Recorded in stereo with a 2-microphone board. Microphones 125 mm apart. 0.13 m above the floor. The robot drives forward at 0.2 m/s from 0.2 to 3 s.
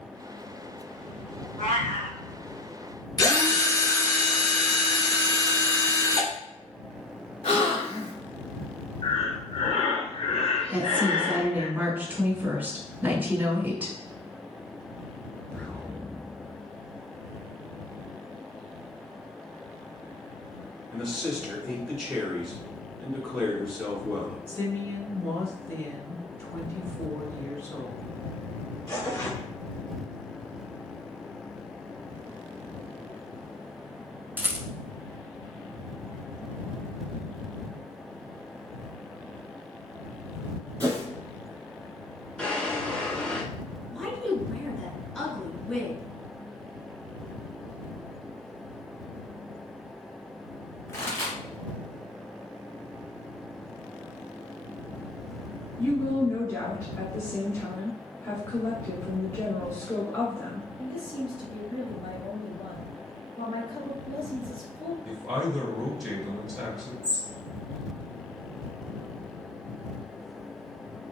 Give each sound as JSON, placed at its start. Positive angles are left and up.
{"t": 1.6, "sound": "a cat meowing", "side_deg": 50, "distance_m": 1.7}
{"t": 3.2, "sound": "a drill", "side_deg": 30, "distance_m": 0.6}
{"t": 7.4, "sound": "a gasp", "side_deg": 55, "distance_m": 1.0}
{"t": 9.0, "sound": "breathing", "side_deg": 50, "distance_m": 0.7}
{"t": 10.7, "sound": "a woman speaking", "side_deg": -15, "distance_m": 1.1}
{"t": 15.5, "sound": "an explosion", "side_deg": 5, "distance_m": 0.5}
{"t": 20.9, "sound": "a man speaking", "side_deg": 0, "distance_m": 1.7}
{"t": 24.5, "sound": "a woman speaking", "side_deg": 25, "distance_m": 1.1}
{"t": 28.9, "sound": "tearing paper", "side_deg": 30, "distance_m": 1.4}
{"t": 34.4, "sound": "a rattle", "side_deg": -15, "distance_m": 0.5}
{"t": 40.8, "sound": "a whoosh", "side_deg": -25, "distance_m": 1.4}
{"t": 42.4, "sound": "a drawer", "side_deg": 5, "distance_m": 1.0}
{"t": 43.9, "sound": "a woman speaking", "side_deg": 5, "distance_m": 1.1}
{"t": 50.9, "sound": "a pop", "side_deg": 25, "distance_m": 1.9}
{"t": 55.8, "sound": "a woman speaking", "side_deg": 20, "distance_m": 1.1}
{"t": 60.8, "sound": "a woman speaking", "side_deg": 50, "distance_m": 1.8}
{"t": 65.0, "sound": "a man speaking", "side_deg": -5, "distance_m": 1.7}
{"t": 67.0, "sound": "a bird", "side_deg": 30, "distance_m": 1.7}